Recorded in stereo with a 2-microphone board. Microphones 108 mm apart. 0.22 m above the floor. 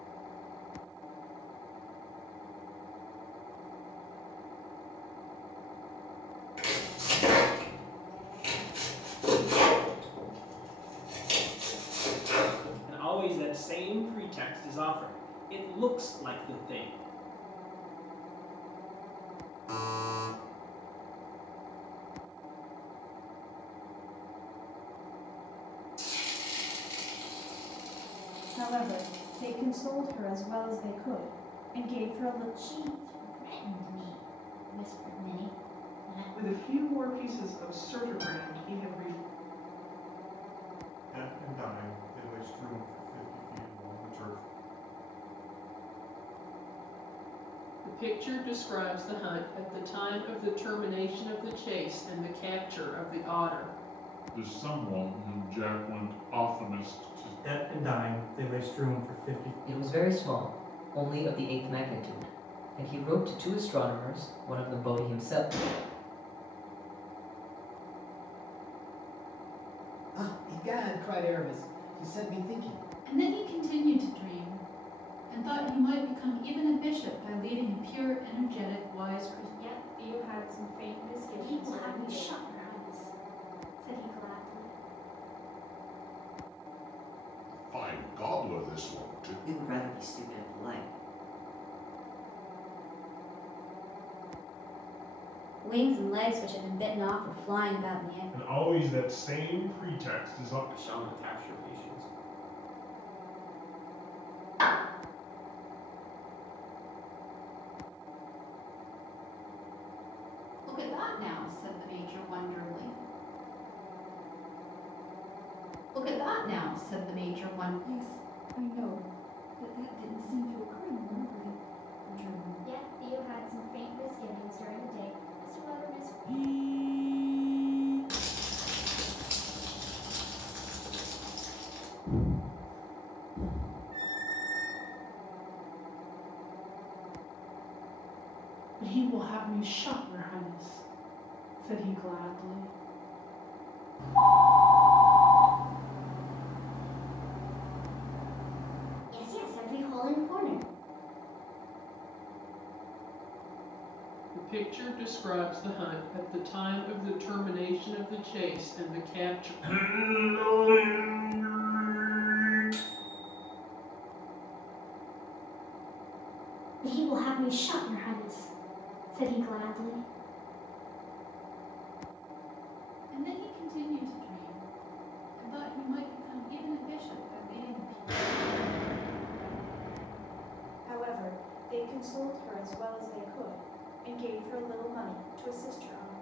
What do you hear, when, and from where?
6.6 s chopping: 70° right (ahead or behind), 1.4 m
12.9 s a man speaking: centre (ahead or behind), 1.7 m
19.7 s a buzzer: 25° right (ahead or behind), 1.0 m
26.0 s frying: 25° left (ahead or behind), 0.8 m
28.6 s a woman speaking: centre (ahead or behind), 1.5 m
32.5 s a woman speaking: 25° left (ahead or behind), 1.5 m
36.3 s a woman speaking: 25° right (ahead or behind), 1.0 m
38.2 s a guitar: 20° right (ahead or behind), 0.9 m
41.1 s a man speaking: 20° left (ahead or behind), 1.5 m
47.8 s a woman speaking: 20° left (ahead or behind), 1.0 m
54.3 s a man speaking: 20° right (ahead or behind), 1.2 m
57.4 s a man speaking: 20° right (ahead or behind), 1.9 m
59.7 s a man speaking: 15° right (ahead or behind), 1.2 m
65.5 s a gunshot: 40° right (ahead or behind), 1.6 m
70.2 s a man speaking: 25° right (ahead or behind), 1.4 m
73.0 s a woman speaking: 35° right (ahead or behind), 1.6 m
79.6 s a woman speaking: 10° left (ahead or behind), 1.4 m
81.4 s a woman speaking: 35° right (ahead or behind), 1.3 m
87.5 s a man speaking: 5° left (ahead or behind), 1.2 m
89.4 s a man speaking: 10° left (ahead or behind), 1.4 m
95.6 s a woman speaking: 50° right (ahead or behind), 1.8 m
98.3 s a man speaking: 30° right (ahead or behind), 2.0 m
100.7 s a man speaking: 50° right (ahead or behind), 1.5 m
104.6 s a clap: 35° right (ahead or behind), 1.4 m
110.7 s a woman speaking: 40° right (ahead or behind), 1.8 m
115.9 s a woman speaking: 5° left (ahead or behind), 0.9 m
117.8 s a woman speaking: 20° left (ahead or behind), 1.1 m
122.6 s a woman speaking: 10° right (ahead or behind), 1.1 m
126.2 s a phone buzzing: 15° left (ahead or behind), 1.1 m
128.1 s crumpling: 20° right (ahead or behind), 1.0 m
132.1 s breathing: 45° right (ahead or behind), 0.9 m
133.9 s a squeak: 65° right (ahead or behind), 1.8 m
138.8 s a woman speaking: 15° right (ahead or behind), 1.5 m
144.0 s a phone ringing: 40° left (ahead or behind), 0.6 m
149.1 s a woman speaking: 50° right (ahead or behind), 2.0 m
154.3 s a woman speaking: 10° right (ahead or behind), 1.0 m
159.6 s singing: 25° right (ahead or behind), 2.0 m
162.7 s a microwave: 10° right (ahead or behind), 1.9 m
166.8 s a woman speaking: 25° left (ahead or behind), 1.5 m
173.1 s a woman speaking: 20° right (ahead or behind), 1.0 m
178.1 s an explosion: 40° left (ahead or behind), 0.7 m
180.9 s a woman speaking: 5° right (ahead or behind), 1.3 m